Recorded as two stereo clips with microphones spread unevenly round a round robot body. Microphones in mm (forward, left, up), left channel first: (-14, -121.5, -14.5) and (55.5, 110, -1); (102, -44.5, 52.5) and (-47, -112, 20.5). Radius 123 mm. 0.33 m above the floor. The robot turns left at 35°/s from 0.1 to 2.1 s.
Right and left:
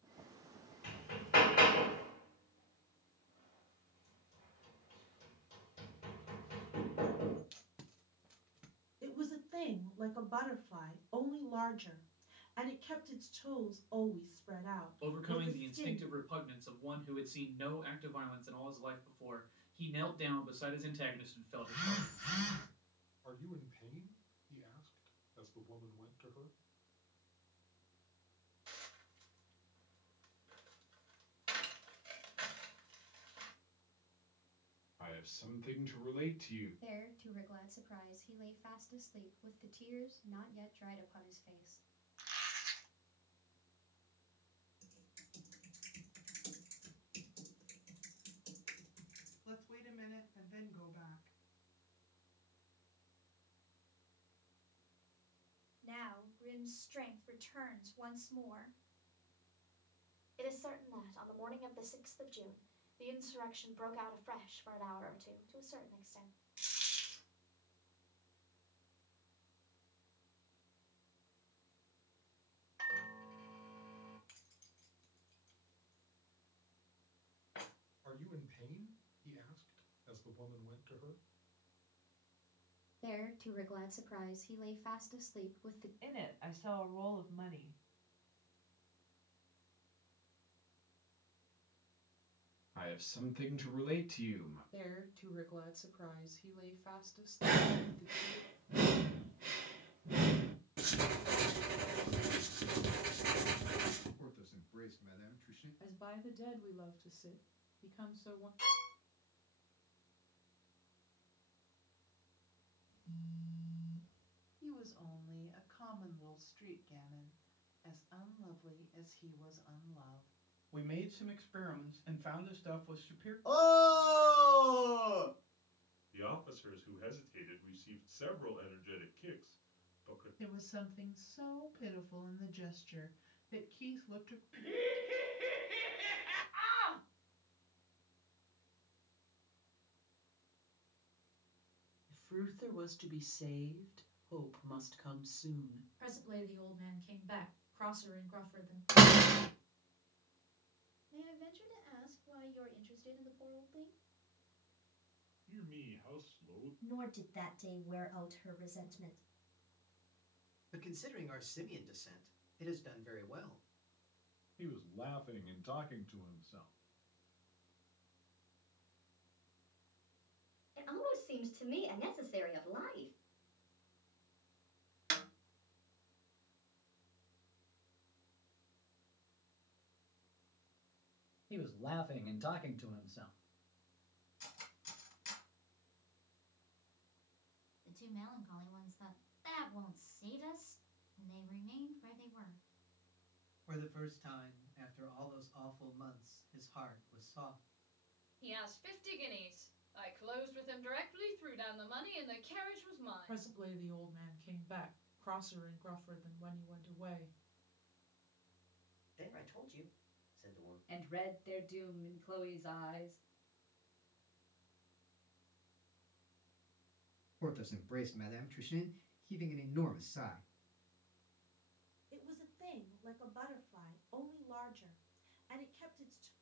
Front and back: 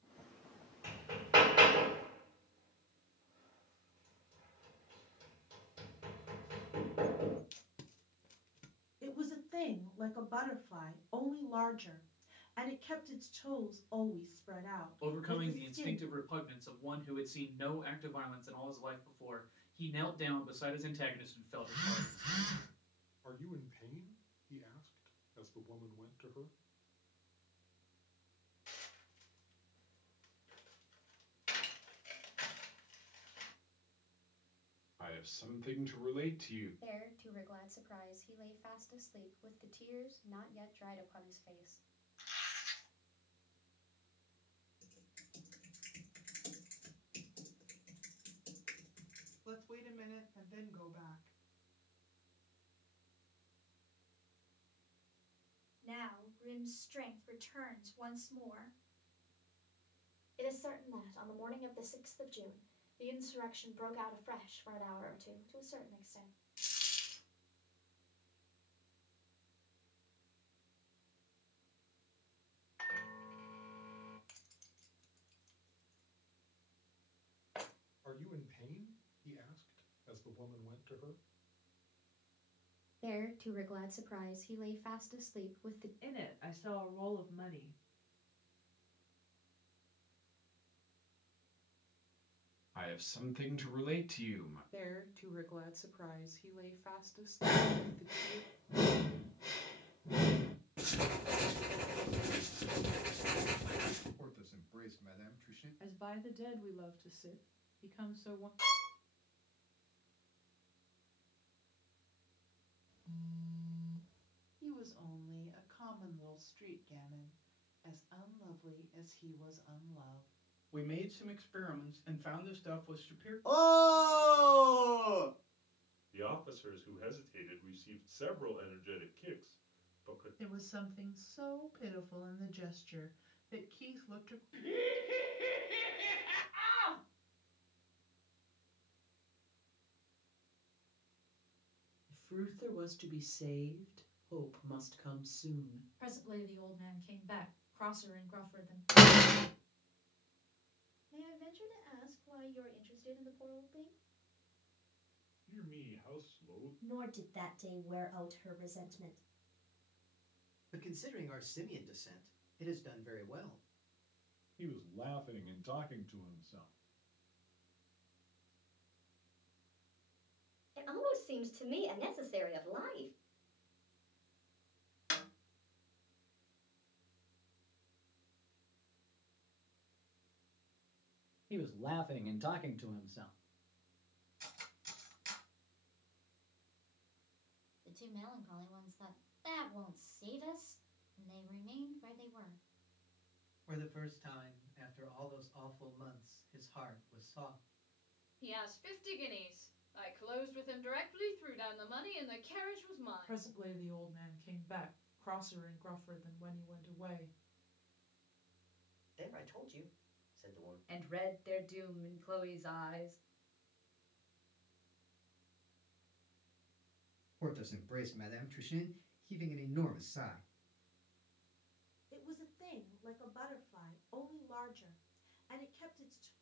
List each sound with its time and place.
0.8 s hammering: 105° right, 1.5 m; by 7.4 s 150° right, 1.5 m
7.5 s tape being pulled: 15° right, 0.6 m
9.0 s a woman speaking: 125° left, 1.2 m
15.0 s a man speaking: 90° left, 1.1 m
21.6 s a phone buzzing: straight behind, 0.9 m
23.2 s a man speaking: 55° right, 1.1 m
28.7 s dishes clattering: 15° left, 0.8 m
35.0 s a man speaking: 100° right, 1.5 m
36.8 s a woman speaking: 60° right, 1.4 m
42.2 s a squeak: 45° left, 0.8 m
44.8 s typing on a keyboard: 120° left, 1.4 m
49.5 s a woman speaking: 150° right, 1.8 m
55.8 s a woman speaking: 140° left, 1.3 m
60.4 s a woman speaking: 15° right, 1.3 m
66.6 s a dropped coin: 10° right, 0.9 m
72.8 s a microwave: 125° left, 0.7 m
74.3 s keys jangling: 75° right, 1.5 m
78.0 s a man speaking: 100° left, 1.3 m
83.0 s a woman speaking: 135° right, 1.1 m
86.0 s a woman speaking: 20° left, 1.3 m
92.8 s a man speaking: 75° right, 2.0 m
94.7 s a woman speaking: 60° right, 1.0 m
97.4 s breathing: 95° left, 0.6 m
100.8 s writing: 125° left, 0.7 m
104.2 s a man speaking: 100° right, 1.5 m
105.8 s a woman speaking: 135° right, 0.9 m
108.6 s a violin: 50° right, 0.9 m
112.9 s a phone buzzing: 95° right, 1.3 m
114.6 s a woman speaking: 165° right, 1.0 m
120.7 s a man speaking: 135° left, 1.6 m
123.5 s a shout: 55° right, 0.9 m
126.1 s a man speaking: 145° right, 1.4 m
130.4 s a woman speaking: 70° right, 2.0 m
134.5 s laughter: 20° right, 1.1 m
136.5 s a shout: 155° right, 1.7 m
142.1 s a woman speaking: 155° left, 1.1 m
146.0 s a woman speaking: 40° left, 1.6 m
148.9 s a door slam: 140° left, 0.5 m
151.1 s a woman speaking: 140° left, 1.0 m
155.5 s a man speaking: 80° left, 0.9 m
156.8 s a woman speaking: 145° right, 1.9 m
160.7 s a man speaking: 170° left, 1.1 m
164.6 s a man speaking: straight behind, 1.3 m
170.8 s a woman speaking: 145° right, 1.3 m
175.1 s a snare drum: 25° left, 0.8 m
181.5 s a man speaking: 155° right, 0.9 m
184.4 s cutlery clinking: 140° right, 1.5 m
187.8 s a woman speaking: 120° right, 1.2 m
193.7 s a man speaking: 150° left, 1.5 m
198.4 s a woman speaking: 25° left, 1.5 m
203.3 s a woman speaking: 110° left, 0.9 m
209.2 s a man speaking: 135° right, 1.8 m
210.9 s a woman speaking: 85° right, 2.0 m
217.4 s a man speaking: 135° right, 1.9 m
222.1 s a woman speaking: 85° left, 0.9 m